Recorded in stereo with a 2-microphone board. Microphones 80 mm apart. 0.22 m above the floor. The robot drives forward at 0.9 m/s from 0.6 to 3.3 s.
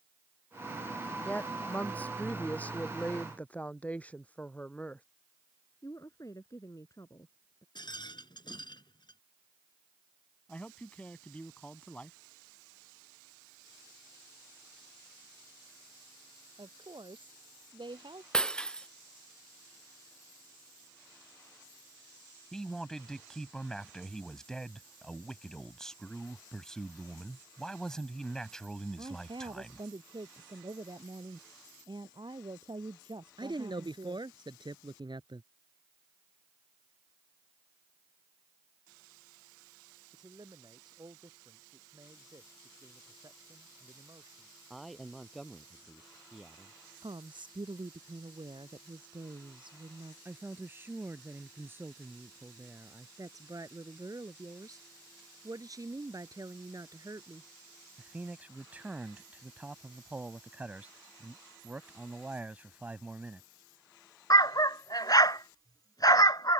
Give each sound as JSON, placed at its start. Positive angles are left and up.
{"t": 1.2, "sound": "a woman speaking", "side_deg": 20}
{"t": 5.8, "sound": "a woman speaking", "side_deg": 45}
{"t": 7.8, "sound": "a rattle", "side_deg": 65}
{"t": 10.5, "sound": "a man speaking", "side_deg": 15}
{"t": 16.6, "sound": "a woman speaking", "side_deg": -75}
{"t": 18.3, "sound": "breaking glass", "side_deg": 10}
{"t": 22.5, "sound": "a man speaking", "side_deg": 10}
{"t": 29.0, "sound": "a woman speaking", "side_deg": -75}
{"t": 33.4, "sound": "a man speaking", "side_deg": -70}
{"t": 40.1, "sound": "a man speaking", "side_deg": -55}
{"t": 44.7, "sound": "a man speaking", "side_deg": 0}
{"t": 47.0, "sound": "a woman speaking", "side_deg": -70}
{"t": 50.2, "sound": "a woman speaking", "side_deg": -25}
{"t": 53.2, "sound": "a woman speaking", "side_deg": -45}
{"t": 58.0, "sound": "a man speaking", "side_deg": -20}
{"t": 64.3, "sound": "a dog barking", "side_deg": 55}